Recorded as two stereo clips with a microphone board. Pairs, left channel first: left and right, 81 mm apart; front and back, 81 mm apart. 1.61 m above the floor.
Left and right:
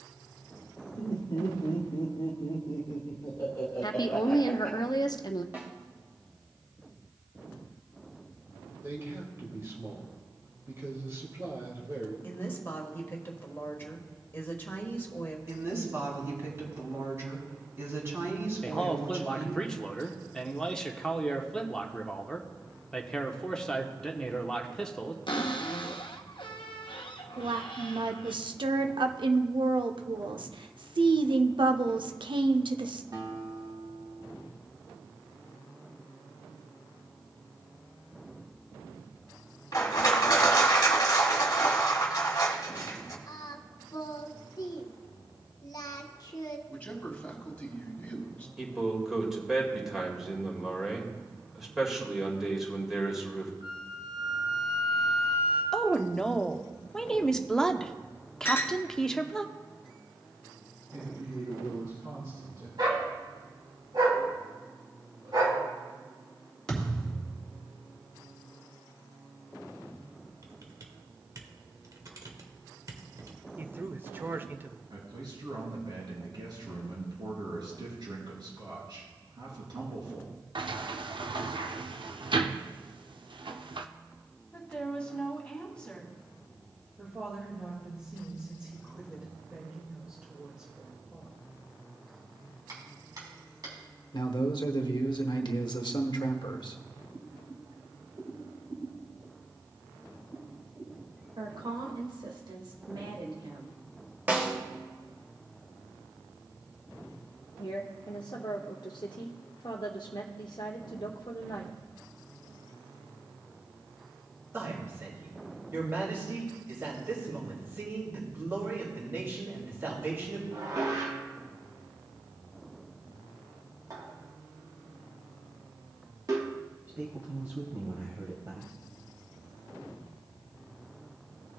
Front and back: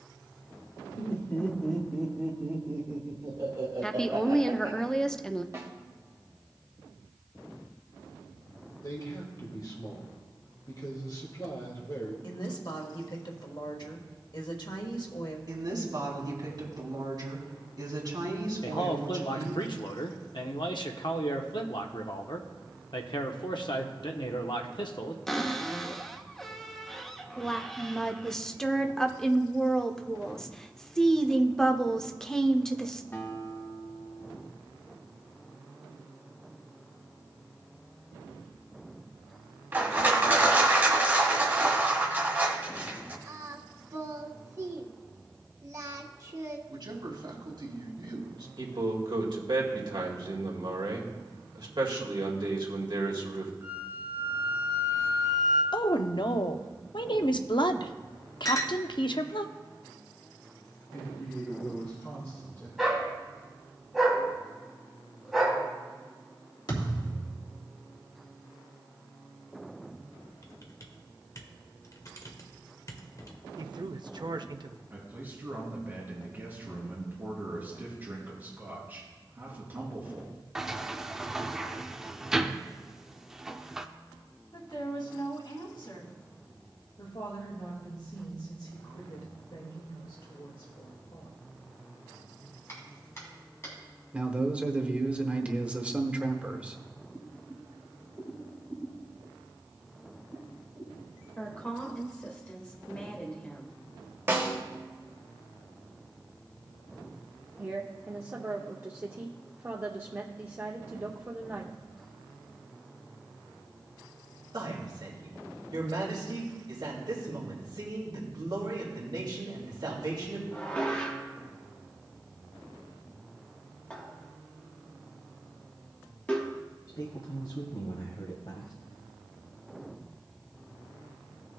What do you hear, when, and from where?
0.9 s laughter: 55° left, 1.2 m; by 4.8 s 160° left, 2 m
3.8 s a woman speaking: 80° left, 0.5 m
5.5 s a snare drum: 145° right, 1.6 m
8.8 s a man speaking: 35° right, 2 m
12.2 s a woman speaking: 25° left, 1.4 m
15.5 s a woman speaking: 145° right, 2.5 m
18.6 s a man speaking: 10° left, 0.9 m
25.3 s a cupboard door: 85° left, 0.7 m
27.4 s a woman speaking: 80° right, 0.6 m
33.1 s a guitar: 60° right, 1.3 m
39.7 s crushing: 120° left, 1.5 m
43.3 s singing: 130° left, 0.8 m
46.7 s a man speaking: 165° left, 2 m
48.6 s a man speaking: 175° right, 1.9 m
53.6 s a flute: 115° right, 1.3 m
55.7 s a woman speaking: 5° left, 0.6 m
58.5 s a clink: 35° left, 0.8 m
60.9 s a man speaking: 65° right, 3.5 m
62.8 s a dog barking: 90° right, 3 m
66.7 s a thud: 10° left, 2 m
70.4 s typing on a keyboard: 45° right, 1.1 m
73.6 s a man speaking: 155° right, 0.6 m
74.9 s a man speaking: 115° right, 3.5 m
80.5 s a sliding door: 95° right, 0.5 m
84.5 s a woman speaking: 10° left, 2.5 m
87.0 s a woman speaking: 15° right, 1.9 m
92.7 s a clap: 55° right, 3.5 m
94.1 s a man speaking: 105° left, 1.1 m
97.1 s boiling: 125° right, 3.5 m
101.4 s a woman speaking: 75° right, 1.8 m
104.3 s a snare drum: 145° right, 1.6 m
107.6 s a woman speaking: 120° left, 0.6 m
114.5 s a man speaking: 150° right, 2.5 m
120.5 s dishes clattering: 70° right, 1.1 m
126.9 s a man speaking: 30° right, 1.1 m